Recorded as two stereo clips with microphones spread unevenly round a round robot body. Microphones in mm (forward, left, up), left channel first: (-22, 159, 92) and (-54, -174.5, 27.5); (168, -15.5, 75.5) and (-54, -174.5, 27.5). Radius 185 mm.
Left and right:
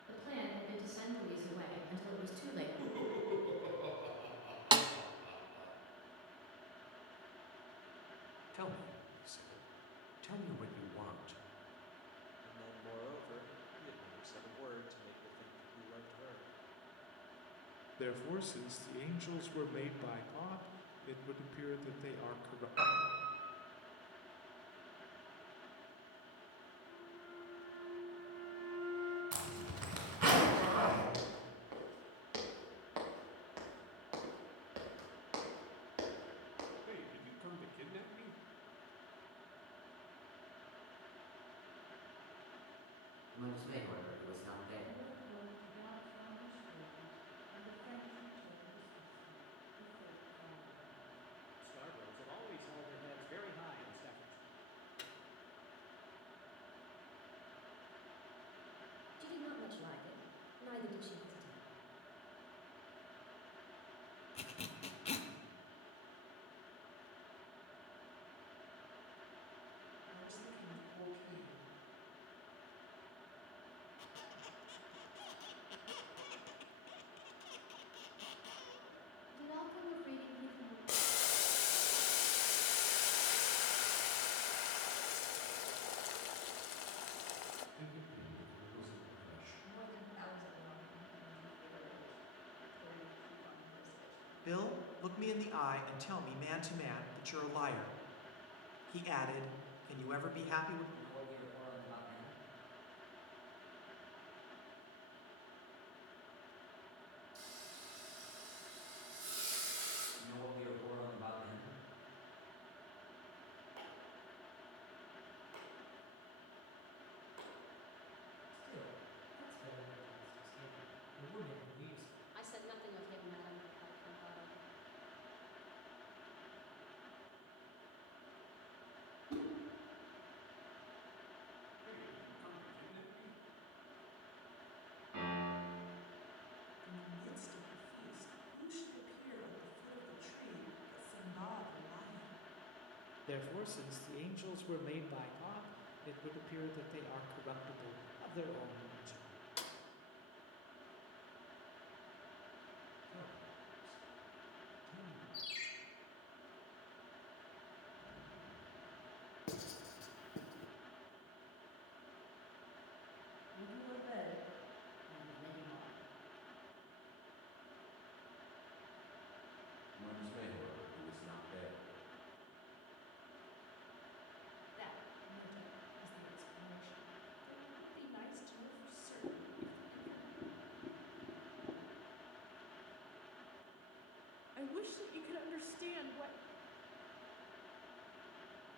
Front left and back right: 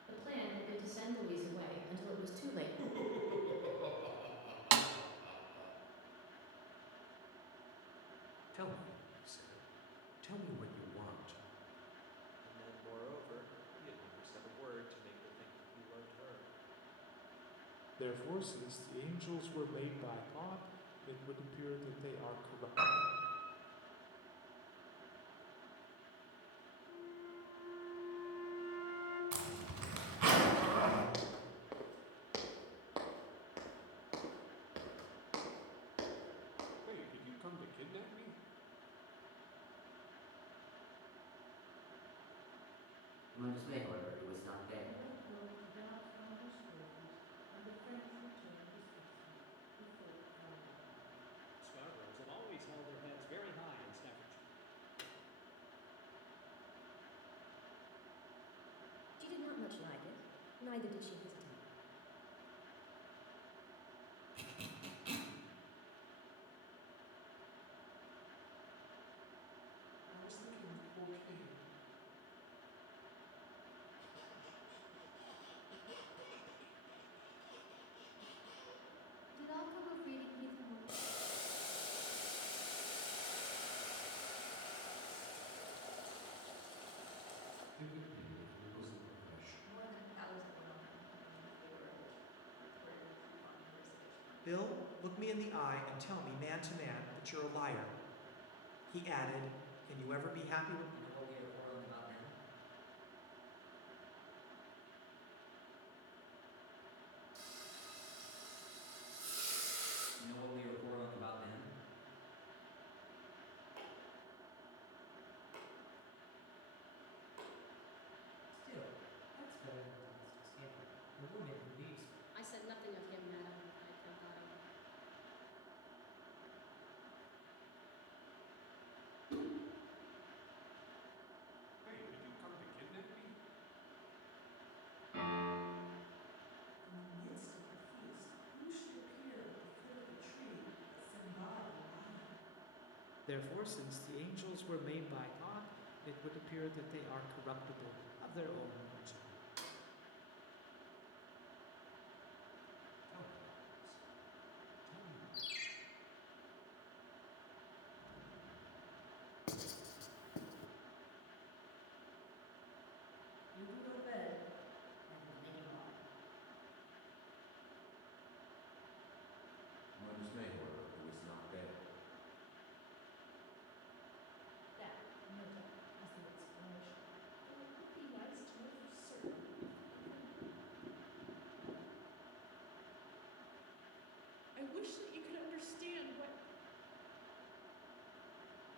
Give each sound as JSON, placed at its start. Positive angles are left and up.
{"t": 0.1, "sound": "a woman speaking", "azimuth_deg": -90, "distance_m": 3.0}
{"t": 2.8, "sound": "laughter", "azimuth_deg": -115, "distance_m": 3.5}
{"t": 4.7, "sound": "a snare drum", "azimuth_deg": -175, "distance_m": 0.5}
{"t": 8.5, "sound": "a man speaking", "azimuth_deg": 65, "distance_m": 1.1}
{"t": 12.4, "sound": "a man speaking", "azimuth_deg": 175, "distance_m": 1.0}
{"t": 18.0, "sound": "a man speaking", "azimuth_deg": 105, "distance_m": 0.8}
{"t": 22.8, "sound": "a piano", "azimuth_deg": -130, "distance_m": 5.5}
{"t": 26.9, "sound": "a flute", "azimuth_deg": 0, "distance_m": 2.5}
{"t": 29.3, "sound": "a zipper", "azimuth_deg": -140, "distance_m": 2.0}
{"t": 31.1, "sound": "footsteps", "azimuth_deg": -50, "distance_m": 3.0}
{"t": 36.9, "sound": "a man speaking", "azimuth_deg": -105, "distance_m": 1.0}
{"t": 43.3, "sound": "a man speaking", "azimuth_deg": -130, "distance_m": 5.0}
{"t": 44.9, "sound": "a woman speaking", "azimuth_deg": -120, "distance_m": 1.6}
{"t": 51.6, "sound": "a man speaking", "azimuth_deg": -20, "distance_m": 0.9}
{"t": 55.0, "sound": "a microwave", "azimuth_deg": 35, "distance_m": 1.0}
{"t": 59.2, "sound": "a woman speaking", "azimuth_deg": -30, "distance_m": 1.8}
{"t": 64.3, "sound": "a zipper", "azimuth_deg": 165, "distance_m": 0.7}
{"t": 70.1, "sound": "a woman speaking", "azimuth_deg": -135, "distance_m": 3.0}
{"t": 74.0, "sound": "a squeak", "azimuth_deg": 100, "distance_m": 0.6}
{"t": 79.3, "sound": "a woman speaking", "azimuth_deg": 5, "distance_m": 2.0}
{"t": 80.9, "sound": "boiling", "azimuth_deg": 115, "distance_m": 0.6}
{"t": 87.8, "sound": "a man speaking", "azimuth_deg": -120, "distance_m": 5.5}
{"t": 89.6, "sound": "a woman speaking", "azimuth_deg": 10, "distance_m": 3.0}
{"t": 94.5, "sound": "a man speaking", "azimuth_deg": 75, "distance_m": 1.0}
{"t": 100.9, "sound": "a man speaking", "azimuth_deg": -100, "distance_m": 2.5}
{"t": 107.3, "sound": "frying", "azimuth_deg": -120, "distance_m": 4.0}
{"t": 110.2, "sound": "a man speaking", "azimuth_deg": -20, "distance_m": 3.5}
{"t": 113.8, "sound": "chopping", "azimuth_deg": -120, "distance_m": 5.0}
{"t": 118.5, "sound": "a man speaking", "azimuth_deg": 5, "distance_m": 3.5}
{"t": 122.3, "sound": "a woman speaking", "azimuth_deg": -15, "distance_m": 1.8}
{"t": 129.3, "sound": "a whoosh", "azimuth_deg": -115, "distance_m": 2.0}
{"t": 131.8, "sound": "a man speaking", "azimuth_deg": -55, "distance_m": 2.5}
{"t": 135.1, "sound": "a piano", "azimuth_deg": -100, "distance_m": 5.0}
{"t": 136.8, "sound": "a woman speaking", "azimuth_deg": 90, "distance_m": 2.0}
{"t": 143.3, "sound": "a man speaking", "azimuth_deg": 15, "distance_m": 0.9}
{"t": 149.6, "sound": "a snare drum", "azimuth_deg": 160, "distance_m": 0.9}
{"t": 153.1, "sound": "a man speaking", "azimuth_deg": -45, "distance_m": 3.0}
{"t": 155.3, "sound": "a ringtone", "azimuth_deg": 15, "distance_m": 2.5}
{"t": 158.0, "sound": "an explosion", "azimuth_deg": 15, "distance_m": 1.8}
{"t": 159.5, "sound": "writing", "azimuth_deg": 30, "distance_m": 0.7}
{"t": 163.5, "sound": "a woman speaking", "azimuth_deg": -15, "distance_m": 3.0}
{"t": 170.0, "sound": "a man speaking", "azimuth_deg": -15, "distance_m": 2.0}
{"t": 174.8, "sound": "a woman speaking", "azimuth_deg": 110, "distance_m": 1.5}
{"t": 179.2, "sound": "tapping", "azimuth_deg": -155, "distance_m": 1.1}
{"t": 184.6, "sound": "a woman speaking", "azimuth_deg": -165, "distance_m": 1.1}